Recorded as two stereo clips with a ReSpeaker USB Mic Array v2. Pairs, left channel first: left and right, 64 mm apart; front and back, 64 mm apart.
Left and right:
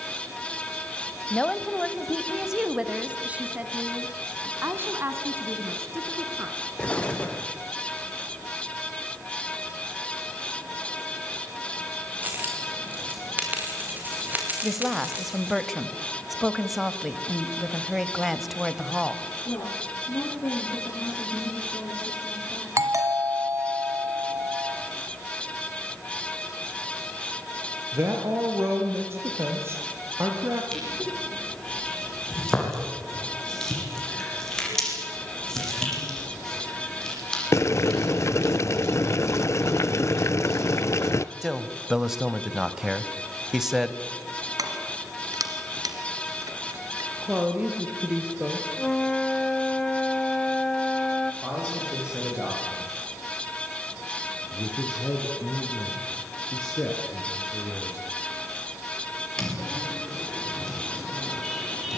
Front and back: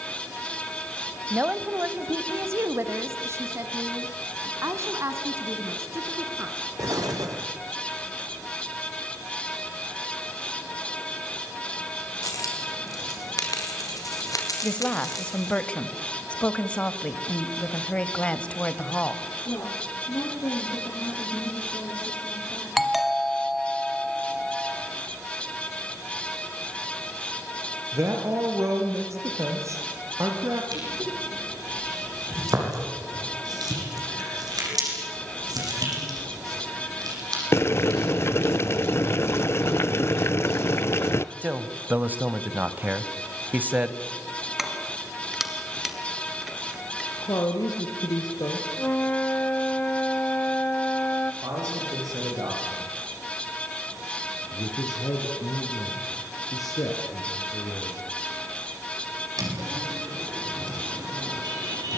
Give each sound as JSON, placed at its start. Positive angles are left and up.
{"t": 1.3, "sound": "a woman speaking", "azimuth_deg": 145, "distance_m": 1.1}
{"t": 6.8, "sound": "an explosion", "azimuth_deg": 160, "distance_m": 3.5}
{"t": 12.2, "sound": "a dropped coin", "azimuth_deg": -30, "distance_m": 6.5}
{"t": 14.6, "sound": "a woman speaking", "azimuth_deg": 0, "distance_m": 1.2}
{"t": 19.4, "sound": "a woman speaking", "azimuth_deg": 50, "distance_m": 8.0}
{"t": 22.8, "sound": "a doorbell", "azimuth_deg": -90, "distance_m": 2.5}
{"t": 27.9, "sound": "a man speaking", "azimuth_deg": -140, "distance_m": 5.0}
{"t": 30.7, "sound": "crushing", "azimuth_deg": 170, "distance_m": 8.5}
{"t": 37.5, "sound": "boiling", "azimuth_deg": 50, "distance_m": 0.7}
{"t": 41.4, "sound": "a man speaking", "azimuth_deg": -165, "distance_m": 1.3}
{"t": 44.6, "sound": "keys jangling", "azimuth_deg": -95, "distance_m": 2.5}
{"t": 47.2, "sound": "a woman speaking", "azimuth_deg": -20, "distance_m": 4.5}
{"t": 48.8, "sound": "a flute", "azimuth_deg": 35, "distance_m": 0.9}
{"t": 51.4, "sound": "a man speaking", "azimuth_deg": -165, "distance_m": 10.0}
{"t": 54.5, "sound": "a man speaking", "azimuth_deg": 20, "distance_m": 4.0}
{"t": 59.4, "sound": "footsteps", "azimuth_deg": 170, "distance_m": 8.5}